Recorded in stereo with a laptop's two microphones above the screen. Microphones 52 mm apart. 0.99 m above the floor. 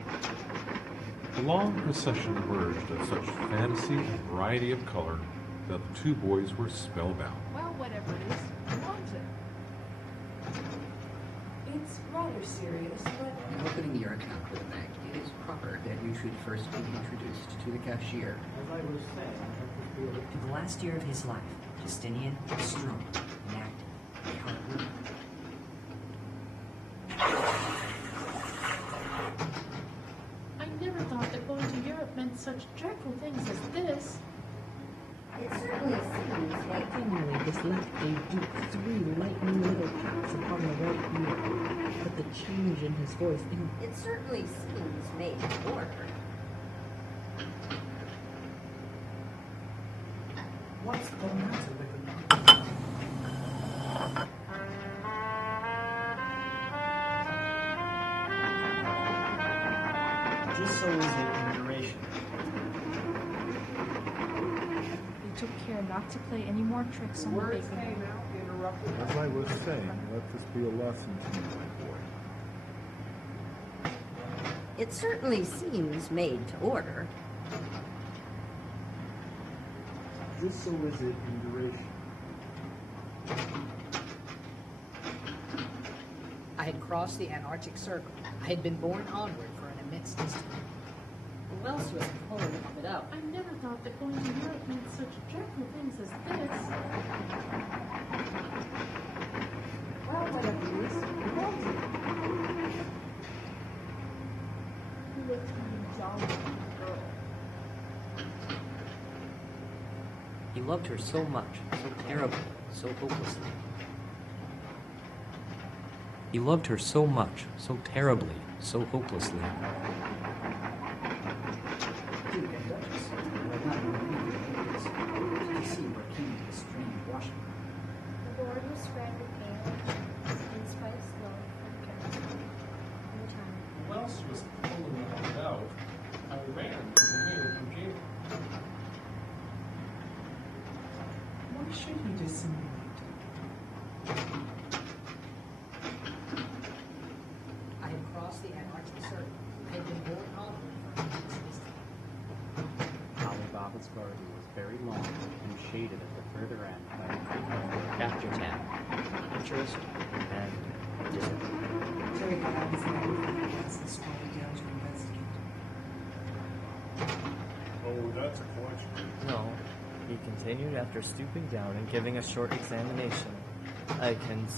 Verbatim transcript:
The long procession emerged in such fantasy and variety of color that the two boys were spellbound. Well, whatever it is, who wants it? It's rather serious, but... Opening your account with a bank, it is proper that you should first be introduced to the cashier. As I was saying, in the last year of his life, Justinian was strong, inactive, and hard-working. I never thought that going to Europe meant such dreadful things as this. It certainly seems like Henry just left a deep, three lightning little taps upon the right ear, but the change in his voice... In it certainly seems made to order. What's the matter with the... Just so easy in duration. Took care not to play any more tricks on Words the baby. As I was saying, let this be a lesson to you, my boy. It certainly seems made to order. Just so is it in duration. I had crossed the Antarctic Circle. I had been borne onward for an immense distance. Who else was pulling it up? I never thought that going to Europe meant such dreadful things as this. Well, whatever it is, who wants it? Who looked to be jolly girl? He loved her so much, so terribly, so hopelessly. He loved her so much, so terribly, so hopelessly. The board was spread with ale, and spice loaf and carrots and thyme. Who else was pulling me out? I ran to the mirror from jail. Why should he dissimulate? I had crossed the Antarctic Circle. I had been born onward for an immense distance. Ali Baba's garden was very long and shaded at the further end by Chapter ten. Interest and discipline. Jerry got out his hand and scrolled down to investigate. Oh, that's a collection. No. He continued after stooping down and giving a short examination. I can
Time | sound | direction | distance
1.4 | a man speaking | 30° right (ahead or behind) | 0.9 m
7.5 | a woman speaking | 10° left (ahead or behind) | 0.8 m
11.7 | a woman speaking | 25° left (ahead or behind) | 5.5 m
13.5 | a man speaking | 15° right (ahead or behind) | 2.0 m
18.5 | a man speaking | 35° left (ahead or behind) | 6 m
20.3 | a man speaking | 10° left (ahead or behind) | 1.9 m
27.1 | a splash | 10° left (ahead or behind) | 6 m
30.6 | a woman speaking | 15° right (ahead or behind) | 2 m
35.4 | a woman speaking | 5° left (ahead or behind) | 4.5 m
36.9 | a woman speaking | 60° right (ahead or behind) | 0.9 m
43.8 | a woman speaking | 25° right (ahead or behind) | 2 m
50.8 | a man speaking | 40° left (ahead or behind) | 5 m
52.3 | dishes clattering | 5° right (ahead or behind) | 0.5 m
54.5 | a trumpet | 30° left (ahead or behind) | 1.5 m
60.5 | a man speaking | 40° right (ahead or behind) | 1.7 m
65.2 | a woman speaking | 15° left (ahead or behind) | 0.9 m
67.2 | a woman speaking | 25° left (ahead or behind) | 3.5 m
68.9 | a man speaking | 50° right (ahead or behind) | 0.8 m
74.8 | a woman speaking | centre (ahead or behind) | 0.6 m
80.4 | a man speaking | 70° left (ahead or behind) | 1.8 m
86.6 | a man speaking | 20° right (ahead or behind) | 1.2 m
91.5 | a man speaking | 40° right (ahead or behind) | 2.0 m
93.1 | a woman speaking | 35° right (ahead or behind) | 1.6 m
100.1 | a woman speaking | 80° left | 2.5 m
105.2 | a woman speaking | 80° left | 1.3 m
110.5 | a man speaking | 20° right (ahead or behind) | 1.2 m
116.3 | a man speaking | 5° right (ahead or behind) | 0.6 m
122.2 | a man speaking | 10° left (ahead or behind) | 3.5 m
128.2 | a woman speaking | 40° left (ahead or behind) | 1.8 m
133.7 | a man speaking | 10° right (ahead or behind) | 7.5 m
137.0 | a bell | 45° left (ahead or behind) | 0.5 m
141.5 | a woman speaking | 20° left (ahead or behind) | 4 m
147.8 | a man speaking | centre (ahead or behind) | 7.5 m
153.2 | a man speaking | 60° right (ahead or behind) | 0.9 m
158.0 | a man speaking | 5° left (ahead or behind) | 1.0 m
162.1 | a woman speaking | centre (ahead or behind) | 6 m
167.8 | a man speaking | 55° left (ahead or behind) | 2 m
169.2 | a man speaking | 40° right (ahead or behind) | 0.5 m